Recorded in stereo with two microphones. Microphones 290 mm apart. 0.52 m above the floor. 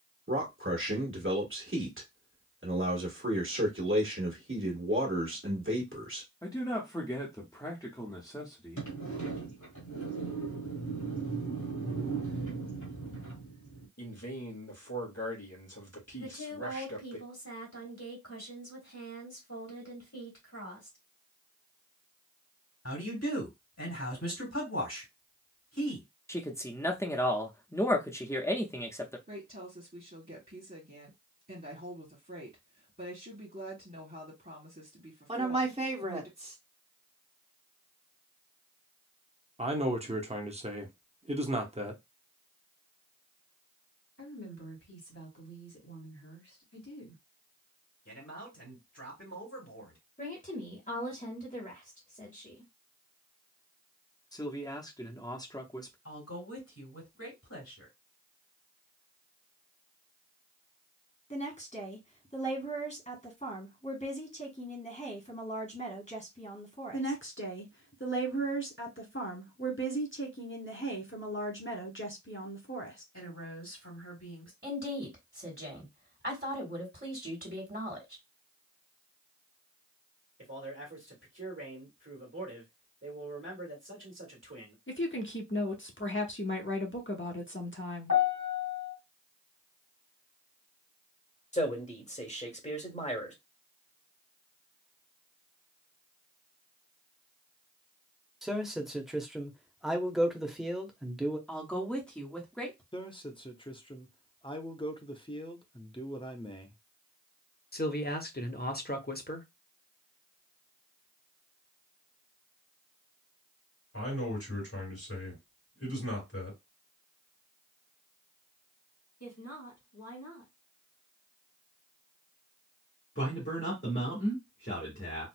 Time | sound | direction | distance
0.3 | a man speaking | 45° right (ahead or behind) | 1.5 m
6.4 | a man speaking | 10° left (ahead or behind) | 0.8 m
8.8 | a sliding door | 80° left | 1.5 m
14.0 | a man speaking | 60° left (ahead or behind) | 2 m
16.2 | a woman speaking | 60° left (ahead or behind) | 2.5 m
22.9 | a man speaking | 60° left (ahead or behind) | 2.5 m
26.3 | a man speaking | 10° left (ahead or behind) | 0.7 m
29.3 | a woman speaking | 30° right (ahead or behind) | 1.3 m
35.3 | a woman speaking | 20° right (ahead or behind) | 1.2 m
39.6 | a man speaking | 20° right (ahead or behind) | 0.7 m
44.2 | a woman speaking | 55° left (ahead or behind) | 2 m
48.0 | a man speaking | 60° left (ahead or behind) | 2.5 m
50.2 | a woman speaking | 30° left (ahead or behind) | 1.3 m
54.3 | a man speaking | 15° left (ahead or behind) | 0.7 m
56.0 | a woman speaking | 60° left (ahead or behind) | 2.5 m
61.3 | a woman speaking | 25° left (ahead or behind) | 1.3 m
66.9 | a woman speaking | 45° left (ahead or behind) | 1.2 m
73.1 | a woman speaking | 60° left (ahead or behind) | 2.5 m
74.6 | a woman speaking | 40° right (ahead or behind) | 1.8 m
80.4 | a man speaking | 45° right (ahead or behind) | 1.5 m
84.9 | a woman speaking | 40° left (ahead or behind) | 0.9 m
88.1 | a piano | 75° left (ahead or behind) | 2 m
91.5 | a man speaking | 25° left (ahead or behind) | 1.2 m
98.4 | a man speaking | centre (ahead or behind) | 0.7 m
101.5 | a woman speaking | 5° left (ahead or behind) | 1.0 m
102.9 | a man speaking | 15° left (ahead or behind) | 0.6 m
107.7 | a man speaking | 35° left (ahead or behind) | 0.7 m
113.9 | a man speaking | 55° left (ahead or behind) | 2.5 m
119.2 | a woman speaking | 60° left (ahead or behind) | 2.5 m
123.2 | a man speaking | 40° left (ahead or behind) | 1.6 m